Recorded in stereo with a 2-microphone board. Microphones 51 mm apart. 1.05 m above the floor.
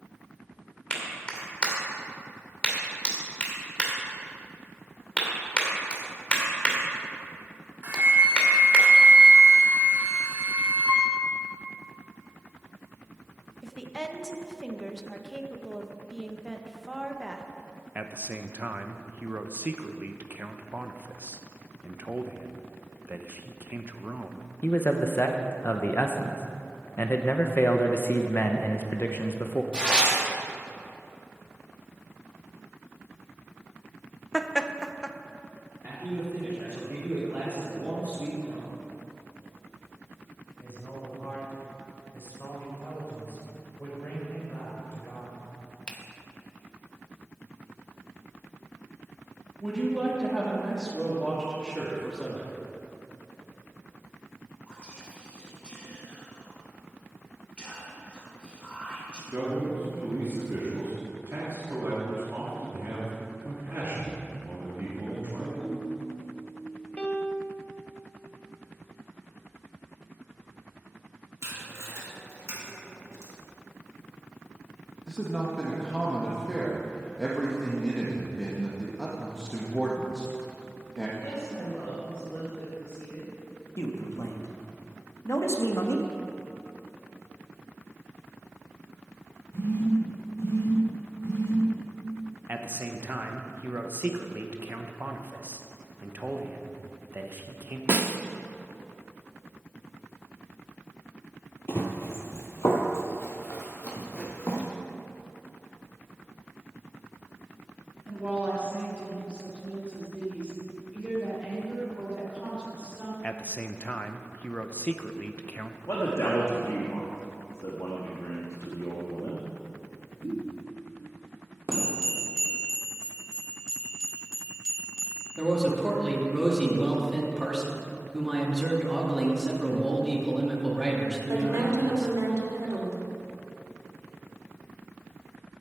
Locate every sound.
0.9 s a clap: 25° left (ahead or behind), 2.5 m
7.8 s a flute: 50° right (ahead or behind), 3 m
13.6 s a woman speaking: 5° left (ahead or behind), 1.0 m
17.9 s a man speaking: 35° right (ahead or behind), 0.7 m
24.6 s a man speaking: 45° left (ahead or behind), 0.8 m
29.7 s tearing paper: 15° right (ahead or behind), 2.5 m
34.3 s laughter: 15° left (ahead or behind), 0.6 m
35.8 s a man speaking: 40° right (ahead or behind), 3 m
40.6 s a man speaking: 50° left (ahead or behind), 4.5 m
45.9 s a finger snap: 20° left (ahead or behind), 1.2 m
49.6 s a woman speaking: 10° left (ahead or behind), 2 m
54.7 s whispering: 20° left (ahead or behind), 4.5 m
59.3 s a man speaking: 45° right (ahead or behind), 2.5 m
65.6 s a ringtone: 30° left (ahead or behind), 2 m
67.0 s a piano: 25° left (ahead or behind), 0.7 m
71.4 s tape being pulled: 75° right (ahead or behind), 4.5 m
75.1 s a man speaking: 15° left (ahead or behind), 1.5 m
81.2 s a woman speaking: 75° left (ahead or behind), 3.5 m
83.8 s a man speaking: 80° left, 1.5 m
89.5 s a phone buzzing: 65° left (ahead or behind), 3 m
92.5 s a man speaking: 40° right (ahead or behind), 1.0 m
97.9 s a snare drum: 40° right (ahead or behind), 0.7 m
101.7 s running footsteps: 50° left (ahead or behind), 1.5 m; by 104.6 s 55° left (ahead or behind), 3 m
108.1 s a woman speaking: 20° right (ahead or behind), 5 m
113.2 s a man speaking: 30° left (ahead or behind), 0.6 m
115.9 s a man speaking: 85° left, 1.4 m
120.2 s a pop: 60° right (ahead or behind), 2.5 m
121.7 s a bell: 10° right (ahead or behind), 3 m
125.4 s a man speaking: centre (ahead or behind), 2 m
131.3 s a woman speaking: 85° right, 2.5 m